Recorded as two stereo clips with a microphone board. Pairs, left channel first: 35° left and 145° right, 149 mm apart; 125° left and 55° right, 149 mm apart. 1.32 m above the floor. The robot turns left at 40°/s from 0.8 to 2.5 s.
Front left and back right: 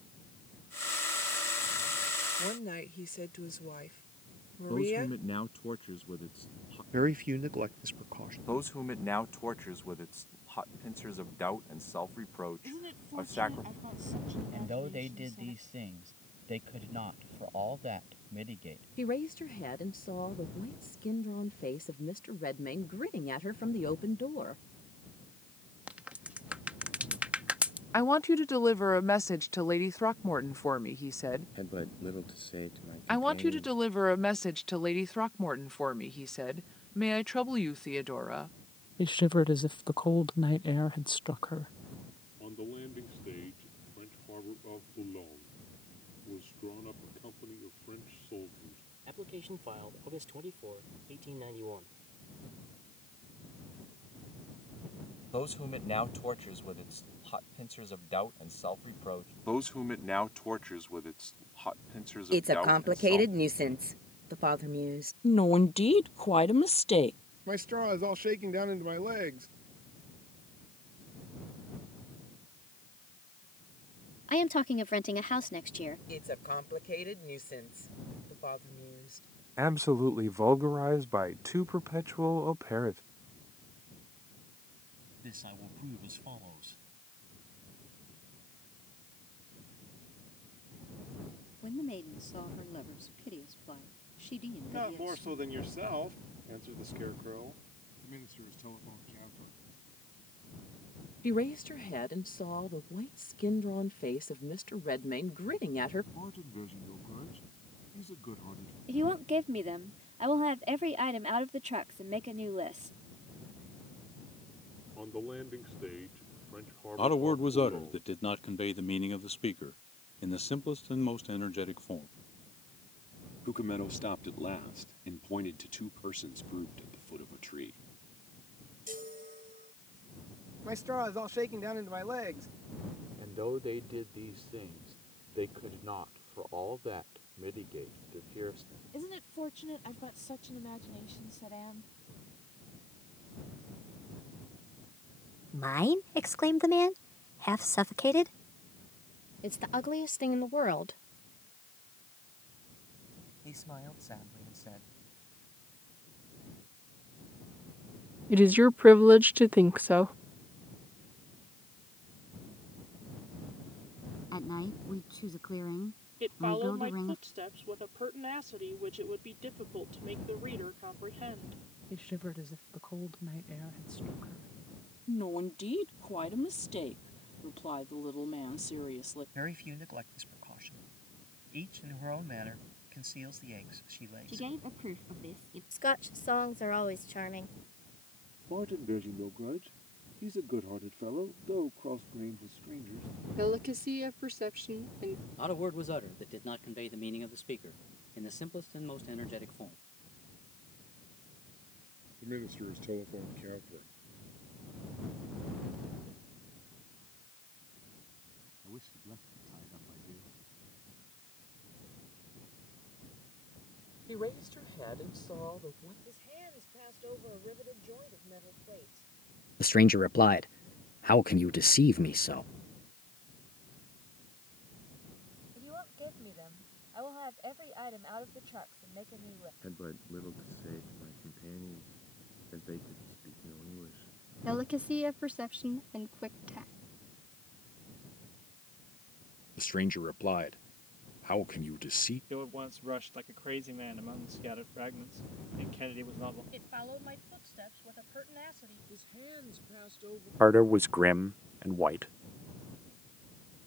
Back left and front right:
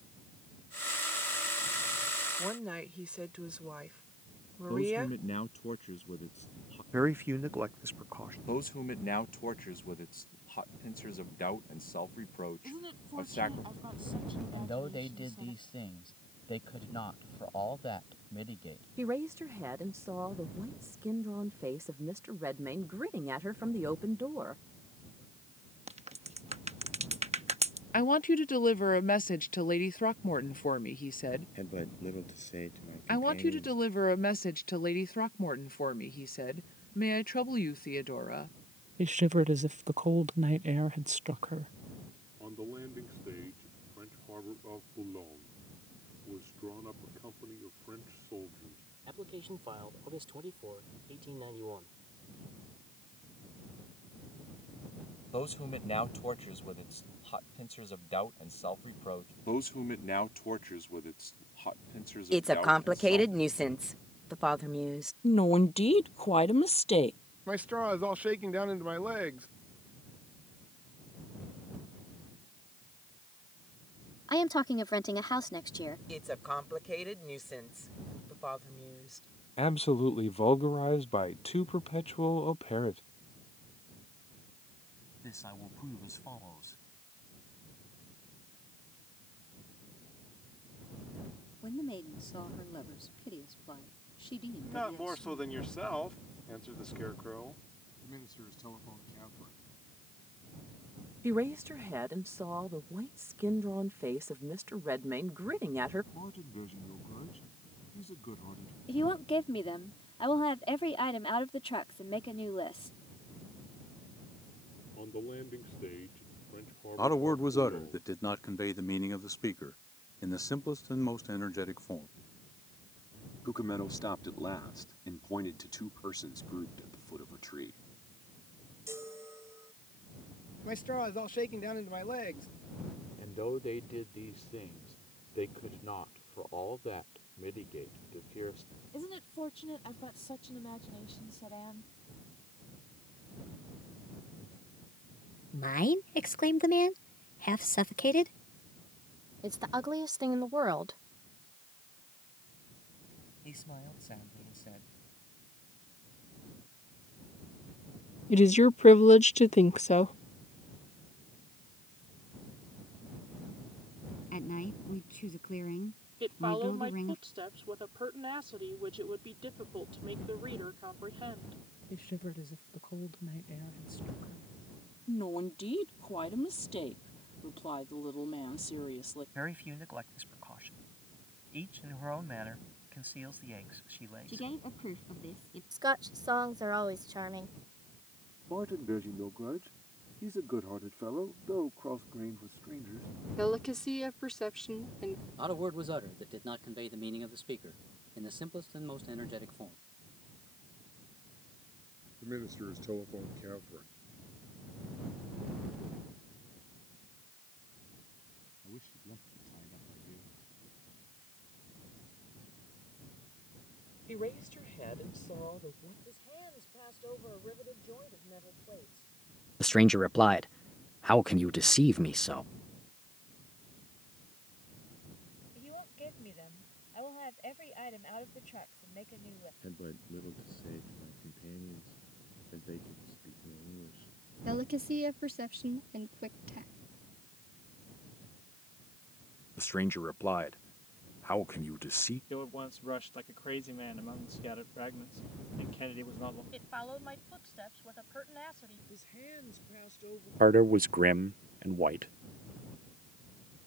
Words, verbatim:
One night he said to his wife, Maria, those whom it now tortures with its hot... Very few neglect this precaution. Those whom it now tortures with its hot pincers of doubt and self-reproach, of sacrifice. And though they did these things, they could not, for all that, mitigate. She raised her head and saw the white skin-drawn face of Mister Redmayne grinning at her from the open door. I want you to deliver a message to Lady Throckmorton for me, he said. I had but little to say to my companion. I want you to deliver a message to Lady Throckmorton for me, he said. May I trouble you, Theodora? She shivered as if the cold night air had struck her. On the landing stage at the French harbor of Boulogne was drawn up a company of French soldiers. Application filed August twenty-fourth, eighteen ninety-one. Those whom it now tortures with its hot pincers of doubt and self-reproach. Those whom it now tortures with its hot pincers of doubt. It's a complicated nuisance, the father mused. No, indeed, quite a mistake. My straw is all shaking down into my legs. I am talking of renting a house next year. It's a complicated nuisance, the father mused. Absolutely vulgarized by two perpetual operatives. This I will prove as follows. When the maiden saw her lover's piteous plight, she deemed Not that more so than yourself, answered the Scarecrow. The minister has telephoned Catholic. She raised her head and saw the white skin-drawn face of Mister Redmayne grinning at her. Martin bears you no grudge. He's a good-hearted... If you won't give me them, I will have every item out of the trucks and make a new list. On the landing stage, French harbor. Not a word was uttered that did not convey the meaning of the speaker in the simplest and most energetic form. Cucumeno stopped at last and pointed to two persons grouped at the foot of a tree. My straw is all shaking down into my legs. And though they did these things, they could not, for all that, mitigate the fierce... Isn't it fortunate I've got such an imagination, said Anne. Mine? Exclaimed the man, half suffocated. It's the ugliest thing in the world. He smiled sadly and said, It is your privilege to think so. At night, we choose a clearing. It followed my footsteps with a pertinacity which it would be difficult to make the reader comprehend. He shivered as if the cold night air had struck her. No, indeed, quite a mistake, replied the little man seriously. Very few neglect this precaution. Each, in her own manner, conceals the eggs she lays. She gave a proof of this. Scotch songs are always charming. Martin bears you no grudge. He's a good-hearted fellow, though cross-grained with strangers. Delicacy of perception and... Not a word was uttered that did not convey the meaning of the speaker, in the simplest and most energetic form. The minister has telephoned Catherine. I wish he'd left me tied up like this. She raised her head and saw the what? His hands passed over a riveted joint of metal plates. The stranger replied, How can you deceive me so? If you won't give me them, I will have every item out of the trucks and make a new list. I had but little to say to my companions, as they could speak no English. Delicacy of perception and quick tact. The stranger replied, How can you deceive? He at once rushed like a crazy man among the scattered fragments, and Kennedy was not... It followed my footsteps with a pertinacity. His hands passed over... Carter was grim and white.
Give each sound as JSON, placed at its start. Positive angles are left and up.
{"t": 2.4, "sound": "a woman speaking", "azimuth_deg": 30}
{"t": 4.7, "sound": "a man speaking", "azimuth_deg": 85}
{"t": 6.9, "sound": "a man speaking", "azimuth_deg": -130}
{"t": 8.5, "sound": "a man speaking", "azimuth_deg": 110}
{"t": 12.6, "sound": "a woman speaking", "azimuth_deg": -110}
{"t": 14.5, "sound": "a man speaking", "azimuth_deg": 180}
{"t": 19.0, "sound": "a woman speaking", "azimuth_deg": 15}
{"t": 25.9, "sound": "a crack", "azimuth_deg": -65}
{"t": 27.9, "sound": "a woman speaking", "azimuth_deg": 105}
{"t": 31.6, "sound": "a man speaking", "azimuth_deg": 90}
{"t": 33.1, "sound": "a woman speaking", "azimuth_deg": 120}
{"t": 39.0, "sound": "a woman speaking", "azimuth_deg": -20}
{"t": 42.4, "sound": "a man speaking", "azimuth_deg": 15}
{"t": 49.1, "sound": "a man speaking", "azimuth_deg": -110}
{"t": 55.3, "sound": "a man speaking", "azimuth_deg": 80}
{"t": 59.5, "sound": "a man speaking", "azimuth_deg": 120}
{"t": 62.3, "sound": "a woman speaking", "azimuth_deg": -140}
{"t": 65.2, "sound": "a woman speaking", "azimuth_deg": 80}
{"t": 67.5, "sound": "a man speaking", "azimuth_deg": -135}
{"t": 74.3, "sound": "a woman speaking", "azimuth_deg": 60}
{"t": 76.1, "sound": "a woman speaking", "azimuth_deg": 35}
{"t": 79.6, "sound": "a man speaking", "azimuth_deg": 150}
{"t": 85.2, "sound": "a man speaking", "azimuth_deg": -165}
{"t": 91.6, "sound": "a woman speaking", "azimuth_deg": 70}
{"t": 94.6, "sound": "a man speaking", "azimuth_deg": -150}
{"t": 98.0, "sound": "a man speaking", "azimuth_deg": 60}
{"t": 101.2, "sound": "a woman speaking", "azimuth_deg": 15}
{"t": 106.1, "sound": "a man speaking", "azimuth_deg": 80}
{"t": 108.9, "sound": "a woman speaking", "azimuth_deg": 175}
{"t": 115.0, "sound": "a man speaking", "azimuth_deg": 125}
{"t": 117.0, "sound": "a man speaking", "azimuth_deg": 65}
{"t": 123.5, "sound": "a man speaking", "azimuth_deg": 60}
{"t": 128.9, "sound": "a chime", "azimuth_deg": -130}
{"t": 130.7, "sound": "a man speaking", "azimuth_deg": 145}
{"t": 133.2, "sound": "a man speaking", "azimuth_deg": 165}
{"t": 138.9, "sound": "a woman speaking", "azimuth_deg": 75}
{"t": 145.5, "sound": "a woman speaking", "azimuth_deg": 105}
{"t": 149.4, "sound": "a woman speaking", "azimuth_deg": 10}
{"t": 153.4, "sound": "a man speaking", "azimuth_deg": 105}
{"t": 158.3, "sound": "a woman speaking", "azimuth_deg": 140}
{"t": 164.3, "sound": "a woman speaking", "azimuth_deg": 100}
{"t": 166.2, "sound": "a woman speaking", "azimuth_deg": -110}
{"t": 171.9, "sound": "a woman speaking", "azimuth_deg": 120}
{"t": 175.1, "sound": "a woman speaking", "azimuth_deg": 75}
{"t": 179.3, "sound": "a man speaking", "azimuth_deg": -135}
{"t": 184.3, "sound": "a woman speaking", "azimuth_deg": 170}
{"t": 185.7, "sound": "a woman speaking", "azimuth_deg": 10}
{"t": 188.5, "sound": "a man speaking", "azimuth_deg": -125}
{"t": 193.4, "sound": "a woman speaking", "azimuth_deg": -150}
{"t": 195.4, "sound": "a man speaking", "azimuth_deg": 0}
{"t": 202.2, "sound": "a man speaking", "azimuth_deg": -125}
{"t": 208.6, "sound": "a man speaking", "azimuth_deg": 150}
{"t": 214.1, "sound": "a woman speaking", "azimuth_deg": 95}
{"t": 216.1, "sound": "a woman speaking", "azimuth_deg": 180}
{"t": 219.6, "sound": "a man speaking", "azimuth_deg": 40}
{"t": 225.6, "sound": "a woman speaking", "azimuth_deg": 155}
{"t": 229.6, "sound": "a man speaking", "azimuth_deg": 110}
{"t": 234.4, "sound": "a woman speaking", "azimuth_deg": -65}
{"t": 239.6, "sound": "a man speaking", "azimuth_deg": 50}
{"t": 242.3, "sound": "a man speaking", "azimuth_deg": 175}
{"t": 246.5, "sound": "a woman speaking", "azimuth_deg": -150}
{"t": 248.9, "sound": "a woman speaking", "azimuth_deg": 160}
{"t": 250.4, "sound": "a man speaking", "azimuth_deg": -70}